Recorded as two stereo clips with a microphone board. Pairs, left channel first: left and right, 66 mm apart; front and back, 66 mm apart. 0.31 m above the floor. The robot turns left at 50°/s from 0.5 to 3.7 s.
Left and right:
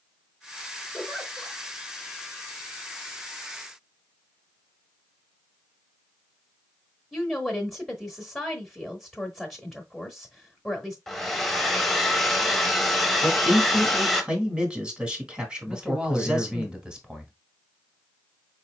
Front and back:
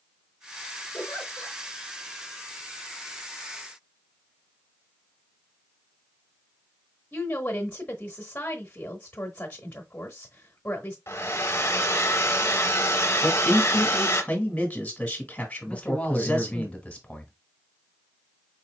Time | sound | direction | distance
0.9 | a giggle | 25° left | 1.8 m
7.1 | a woman speaking | 15° left | 0.9 m
11.1 | a hair dryer | 5° left | 0.8 m
13.2 | a man speaking | 30° right | 1.2 m
15.7 | a man speaking | 35° right | 1.2 m